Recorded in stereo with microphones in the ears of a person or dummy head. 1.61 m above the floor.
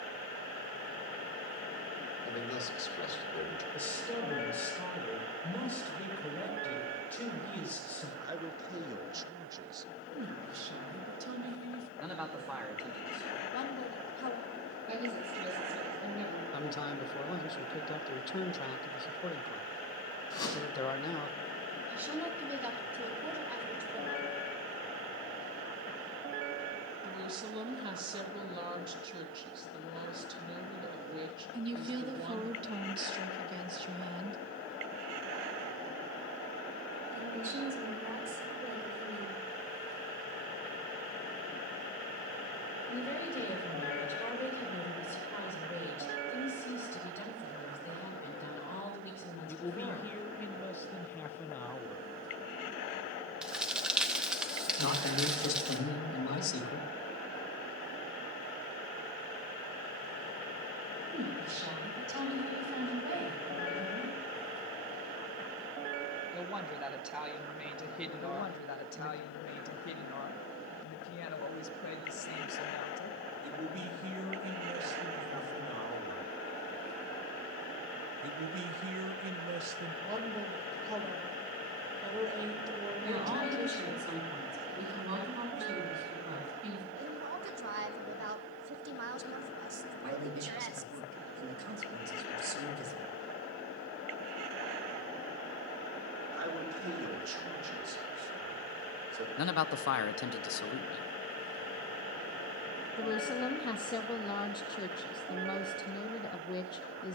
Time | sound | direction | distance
2.2 | a man speaking | 45° left (ahead or behind) | 2.5 m
3.7 | a man speaking | 10° left (ahead or behind) | 6 m
8.2 | a man speaking | 20° right (ahead or behind) | 0.5 m
10.1 | a woman speaking | 65° right (ahead or behind) | 1.5 m
12.0 | a man speaking | 5° right (ahead or behind) | 1.6 m
13.5 | a woman speaking | 60° left (ahead or behind) | 2 m
14.9 | a woman speaking | 40° right (ahead or behind) | 9.5 m
16.5 | a man speaking | 25° left (ahead or behind) | 1.0 m
20.3 | a whoosh | 25° left (ahead or behind) | 7 m
21.9 | a woman speaking | 10° right (ahead or behind) | 2.5 m
27.0 | a woman speaking | 30° right (ahead or behind) | 2 m
31.5 | a woman speaking | 30° right (ahead or behind) | 1.6 m
37.1 | a woman speaking | 45° right (ahead or behind) | 3 m
42.9 | a woman speaking | 15° left (ahead or behind) | 5.5 m
49.5 | a man speaking | 10° left (ahead or behind) | 0.7 m
53.4 | a crack | 5° right (ahead or behind) | 1.4 m
54.8 | a man speaking | 85° left | 2 m
61.1 | a woman speaking | 80° right | 9.5 m
66.3 | a woman speaking | 5° right (ahead or behind) | 1.4 m
68.2 | a woman speaking | 75° left (ahead or behind) | 0.9 m
73.4 | a man speaking | 80° right | 2 m
78.2 | a man speaking | 65° right (ahead or behind) | 0.7 m
80.0 | a woman speaking | 20° right (ahead or behind) | 2.0 m
83.0 | a woman speaking | 35° right (ahead or behind) | 4 m
87.0 | a woman speaking | 60° right (ahead or behind) | 0.9 m
90.0 | a man speaking | 85° right | 2.5 m
96.3 | a man speaking | 75° right (ahead or behind) | 2.5 m
99.4 | a man speaking | 70° left (ahead or behind) | 0.6 m
103.0 | a woman speaking | 20° left (ahead or behind) | 0.5 m